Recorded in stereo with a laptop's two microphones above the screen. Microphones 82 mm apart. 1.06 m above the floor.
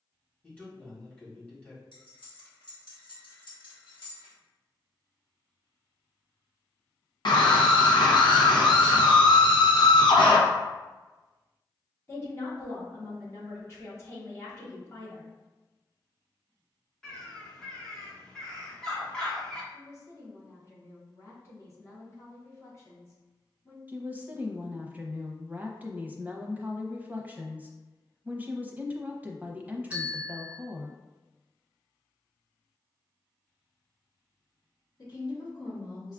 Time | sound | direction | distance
0.4 | a man speaking | 15° left (ahead or behind) | 1.5 m
1.9 | cutlery clinking | 70° left (ahead or behind) | 1.3 m
7.2 | a scream | 65° left (ahead or behind) | 0.9 m
12.1 | a woman speaking | 30° left (ahead or behind) | 1.1 m
17.0 | a bird | 5° left (ahead or behind) | 0.7 m
19.7 | a woman speaking | 35° left (ahead or behind) | 1.0 m
23.9 | a woman speaking | 20° right (ahead or behind) | 0.7 m
29.9 | a bell | 20° right (ahead or behind) | 0.7 m
35.0 | a woman speaking | 55° left (ahead or behind) | 1.8 m